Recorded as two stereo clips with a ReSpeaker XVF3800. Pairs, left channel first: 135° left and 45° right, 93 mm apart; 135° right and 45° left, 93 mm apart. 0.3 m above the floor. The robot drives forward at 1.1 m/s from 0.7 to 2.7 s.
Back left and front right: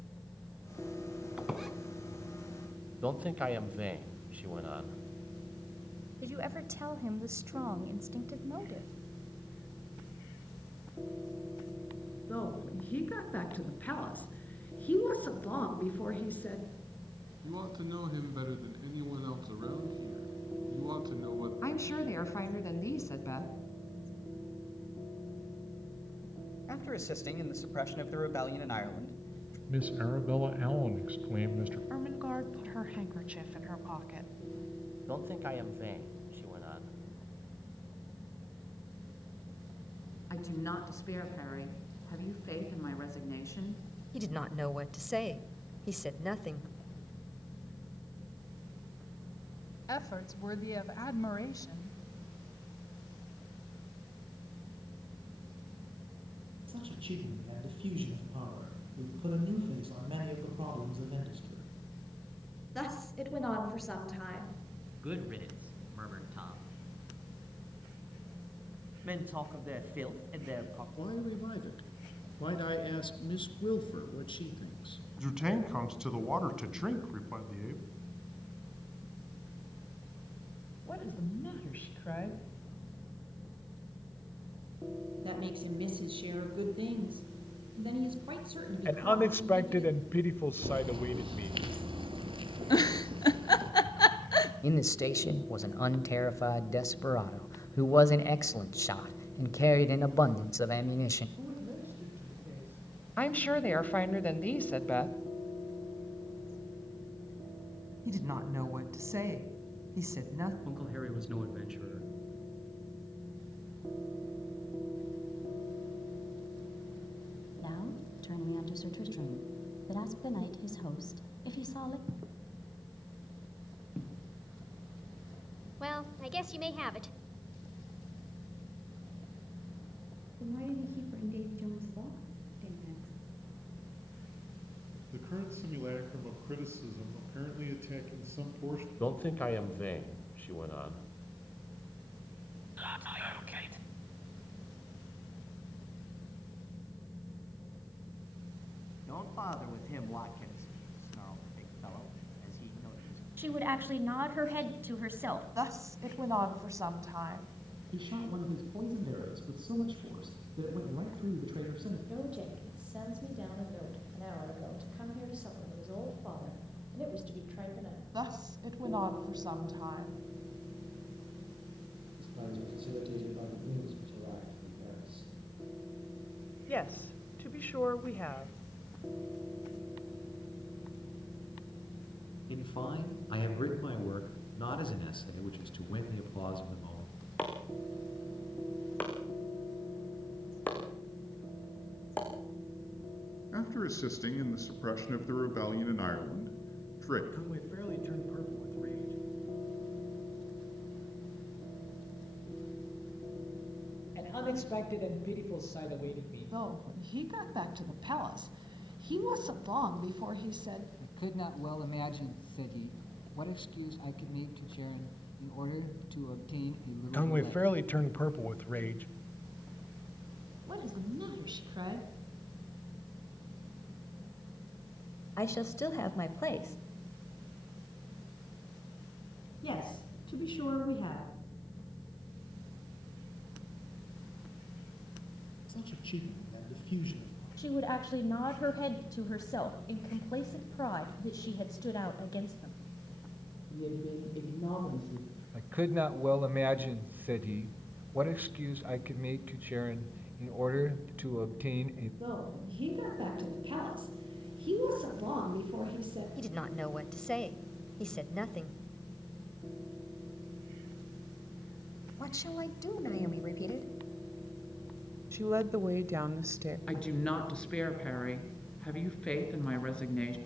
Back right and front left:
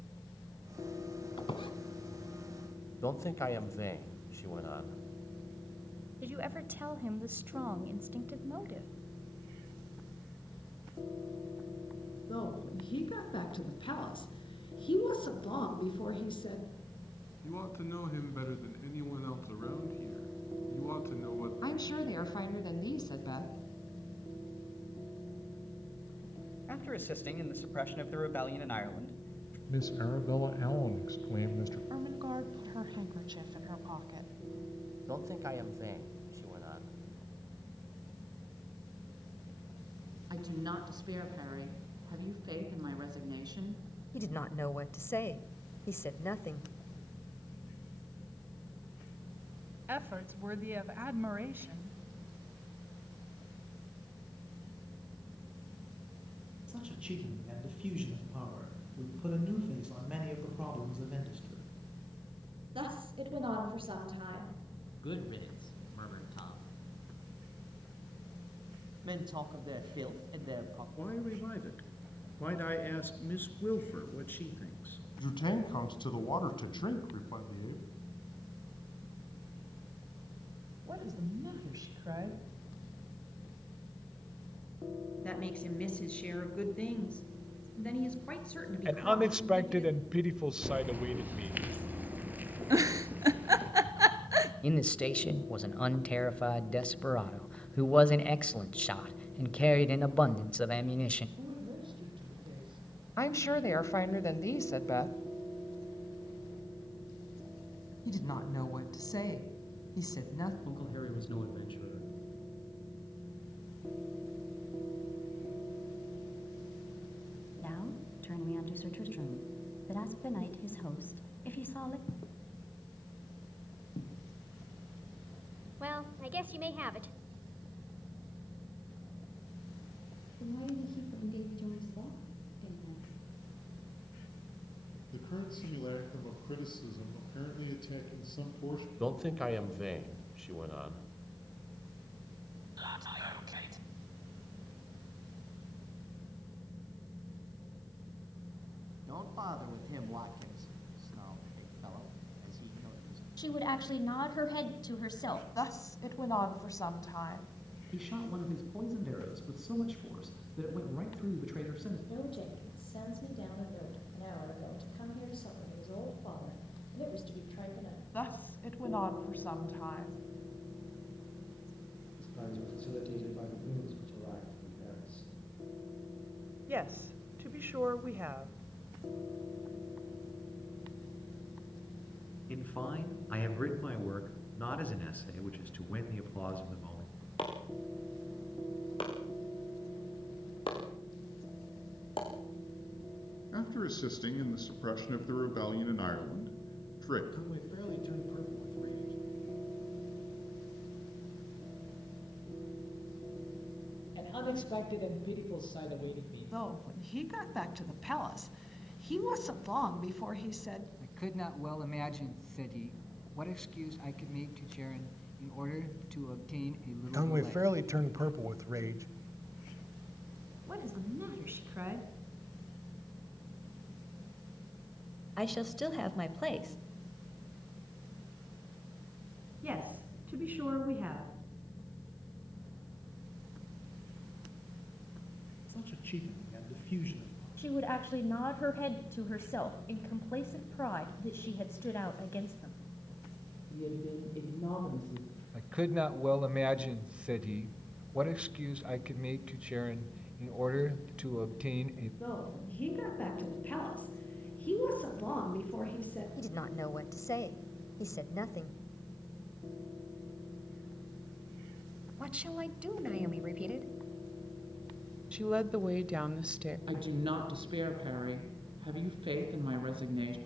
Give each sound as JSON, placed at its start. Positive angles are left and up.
{"t": 1.4, "sound": "a squeak", "azimuth_deg": -125, "distance_m": 2.0}
{"t": 3.0, "sound": "a man speaking", "azimuth_deg": -105, "distance_m": 1.6}
{"t": 6.2, "sound": "a woman speaking", "azimuth_deg": -5, "distance_m": 1.3}
{"t": 12.3, "sound": "a woman speaking", "azimuth_deg": -155, "distance_m": 4.5}
{"t": 17.4, "sound": "a man speaking", "azimuth_deg": -75, "distance_m": 3.0}
{"t": 21.6, "sound": "a woman speaking", "azimuth_deg": -170, "distance_m": 3.0}
{"t": 26.7, "sound": "a man speaking", "azimuth_deg": 170, "distance_m": 1.8}
{"t": 29.7, "sound": "a man speaking", "azimuth_deg": -110, "distance_m": 1.4}
{"t": 31.9, "sound": "a woman speaking", "azimuth_deg": 30, "distance_m": 1.8}
{"t": 35.1, "sound": "a man speaking", "azimuth_deg": 10, "distance_m": 1.9}
{"t": 40.3, "sound": "a woman speaking", "azimuth_deg": 80, "distance_m": 4.5}
{"t": 44.1, "sound": "a woman speaking", "azimuth_deg": -130, "distance_m": 1.1}
{"t": 49.9, "sound": "a woman speaking", "azimuth_deg": 105, "distance_m": 1.3}
{"t": 56.7, "sound": "a man speaking", "azimuth_deg": -35, "distance_m": 7.0}
{"t": 62.8, "sound": "a woman speaking", "azimuth_deg": 45, "distance_m": 6.0}
{"t": 65.0, "sound": "a man speaking", "azimuth_deg": -115, "distance_m": 3.5}
{"t": 69.0, "sound": "a man speaking", "azimuth_deg": 20, "distance_m": 2.5}
{"t": 71.0, "sound": "a man speaking", "azimuth_deg": 160, "distance_m": 3.5}
{"t": 75.2, "sound": "a man speaking", "azimuth_deg": -125, "distance_m": 3.0}
{"t": 80.8, "sound": "a woman speaking", "azimuth_deg": 70, "distance_m": 2.0}
{"t": 85.2, "sound": "a woman speaking", "azimuth_deg": -60, "distance_m": 4.5}
{"t": 88.8, "sound": "a man speaking", "azimuth_deg": 115, "distance_m": 1.0}
{"t": 90.6, "sound": "a bird", "azimuth_deg": -25, "distance_m": 2.5}
{"t": 92.7, "sound": "a giggle", "azimuth_deg": 95, "distance_m": 0.9}
{"t": 94.6, "sound": "a man speaking", "azimuth_deg": 155, "distance_m": 1.2}
{"t": 101.4, "sound": "a woman speaking", "azimuth_deg": 20, "distance_m": 10.0}
{"t": 103.2, "sound": "a woman speaking", "azimuth_deg": -160, "distance_m": 1.3}
{"t": 108.0, "sound": "a woman speaking", "azimuth_deg": -95, "distance_m": 3.0}
{"t": 110.7, "sound": "a man speaking", "azimuth_deg": -125, "distance_m": 4.5}
{"t": 117.6, "sound": "a woman speaking", "azimuth_deg": 160, "distance_m": 2.5}
{"t": 122.1, "sound": "footsteps", "azimuth_deg": -90, "distance_m": 1.7}
{"t": 125.8, "sound": "a woman speaking", "azimuth_deg": 25, "distance_m": 1.0}
{"t": 130.4, "sound": "a woman speaking", "azimuth_deg": -110, "distance_m": 6.0}
{"t": 135.1, "sound": "a man speaking", "azimuth_deg": -105, "distance_m": 5.0}
{"t": 139.0, "sound": "a man speaking", "azimuth_deg": 120, "distance_m": 1.6}
{"t": 142.8, "sound": "whispering", "azimuth_deg": 20, "distance_m": 2.0}
{"t": 149.1, "sound": "a man speaking", "azimuth_deg": 80, "distance_m": 3.0}
{"t": 153.4, "sound": "a woman speaking", "azimuth_deg": -105, "distance_m": 2.5}
{"t": 155.6, "sound": "a woman speaking", "azimuth_deg": -90, "distance_m": 2.5}
{"t": 157.9, "sound": "a man speaking", "azimuth_deg": -40, "distance_m": 3.5}
{"t": 162.1, "sound": "a woman speaking", "azimuth_deg": -120, "distance_m": 9.5}
{"t": 168.1, "sound": "a woman speaking", "azimuth_deg": -70, "distance_m": 2.0}
{"t": 172.2, "sound": "a man speaking", "azimuth_deg": -60, "distance_m": 10.0}
{"t": 176.7, "sound": "a woman speaking", "azimuth_deg": 85, "distance_m": 1.1}
{"t": 182.5, "sound": "a man speaking", "azimuth_deg": 155, "distance_m": 4.5}
{"t": 187.4, "sound": "chopping", "azimuth_deg": -155, "distance_m": 5.5}
{"t": 193.5, "sound": "a man speaking", "azimuth_deg": -170, "distance_m": 3.0}
{"t": 197.3, "sound": "a man speaking", "azimuth_deg": -160, "distance_m": 4.5}
{"t": 204.2, "sound": "a man speaking", "azimuth_deg": -165, "distance_m": 7.0}
{"t": 206.5, "sound": "a woman speaking", "azimuth_deg": -45, "distance_m": 2.5}
{"t": 211.0, "sound": "a man speaking", "azimuth_deg": 140, "distance_m": 2.0}
{"t": 217.1, "sound": "a man speaking", "azimuth_deg": 75, "distance_m": 1.3}
{"t": 220.7, "sound": "a woman speaking", "azimuth_deg": -15, "distance_m": 3.5}
{"t": 225.4, "sound": "a woman speaking", "azimuth_deg": 135, "distance_m": 1.3}
{"t": 229.6, "sound": "a woman speaking", "azimuth_deg": 115, "distance_m": 3.5}
{"t": 235.7, "sound": "a man speaking", "azimuth_deg": 160, "distance_m": 6.0}
{"t": 237.6, "sound": "a woman speaking", "azimuth_deg": 170, "distance_m": 1.5}
{"t": 243.7, "sound": "a woman speaking", "azimuth_deg": 175, "distance_m": 6.5}
{"t": 245.5, "sound": "a man speaking", "azimuth_deg": -15, "distance_m": 1.4}
{"t": 252.2, "sound": "a woman speaking", "azimuth_deg": -60, "distance_m": 7.5}
{"t": 256.4, "sound": "a woman speaking", "azimuth_deg": -145, "distance_m": 1.2}
{"t": 262.2, "sound": "a woman speaking", "azimuth_deg": 115, "distance_m": 1.8}
{"t": 265.3, "sound": "a woman speaking", "azimuth_deg": -25, "distance_m": 1.1}
{"t": 266.9, "sound": "a woman speaking", "azimuth_deg": 55, "distance_m": 4.0}